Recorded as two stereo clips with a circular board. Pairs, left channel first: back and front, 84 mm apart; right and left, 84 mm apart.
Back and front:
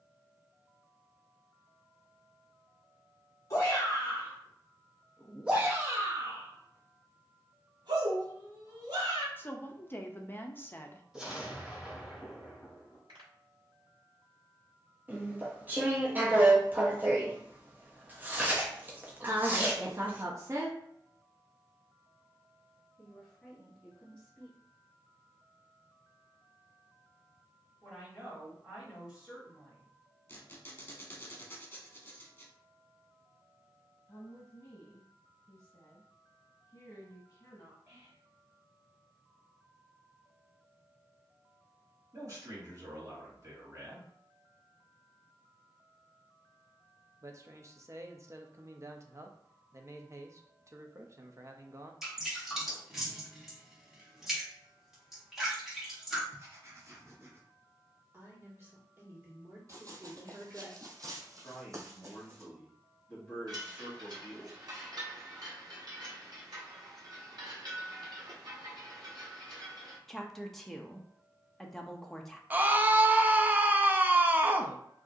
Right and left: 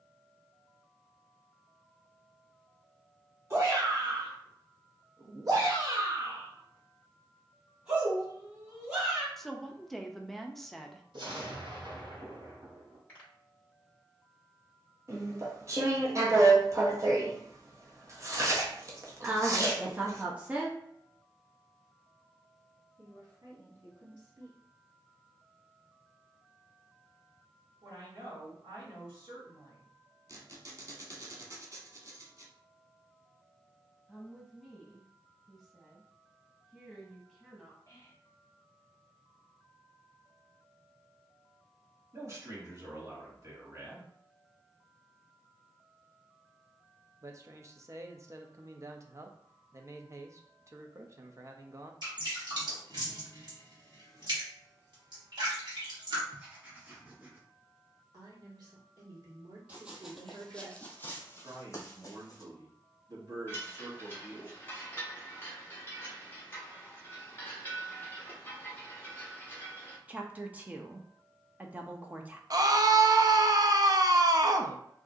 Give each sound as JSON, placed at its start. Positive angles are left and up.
{"t": 3.5, "sound": "a shout", "azimuth_deg": 135, "distance_m": 1.2}
{"t": 9.4, "sound": "a woman speaking", "azimuth_deg": -175, "distance_m": 0.5}
{"t": 11.1, "sound": "an explosion", "azimuth_deg": 80, "distance_m": 1.6}
{"t": 13.1, "sound": "a pop", "azimuth_deg": -25, "distance_m": 2.0}
{"t": 15.1, "sound": "chewing", "azimuth_deg": 60, "distance_m": 0.9}
{"t": 19.2, "sound": "a woman speaking", "azimuth_deg": 25, "distance_m": 0.7}
{"t": 23.0, "sound": "a woman speaking", "azimuth_deg": 100, "distance_m": 2.0}
{"t": 27.8, "sound": "a woman speaking", "azimuth_deg": 80, "distance_m": 2.0}
{"t": 30.3, "sound": "a squeak", "azimuth_deg": 125, "distance_m": 1.0}
{"t": 34.1, "sound": "a woman speaking", "azimuth_deg": 180, "distance_m": 1.1}
{"t": 37.9, "sound": "whispering", "azimuth_deg": -40, "distance_m": 1.9}
{"t": 42.1, "sound": "a man speaking", "azimuth_deg": 40, "distance_m": 2.0}
{"t": 47.2, "sound": "a man speaking", "azimuth_deg": 45, "distance_m": 0.6}
{"t": 52.0, "sound": "dripping", "azimuth_deg": 85, "distance_m": 2.0}
{"t": 56.3, "sound": "writing", "azimuth_deg": 30, "distance_m": 1.1}
{"t": 58.1, "sound": "a woman speaking", "azimuth_deg": 60, "distance_m": 1.7}
{"t": 59.7, "sound": "running footsteps", "azimuth_deg": 25, "distance_m": 1.0}
{"t": 61.4, "sound": "a man speaking", "azimuth_deg": 110, "distance_m": 1.4}
{"t": 63.5, "sound": "a chime", "azimuth_deg": -30, "distance_m": 1.2}
{"t": 70.1, "sound": "a woman speaking", "azimuth_deg": 100, "distance_m": 0.6}
{"t": 72.5, "sound": "a scream", "azimuth_deg": 65, "distance_m": 0.6}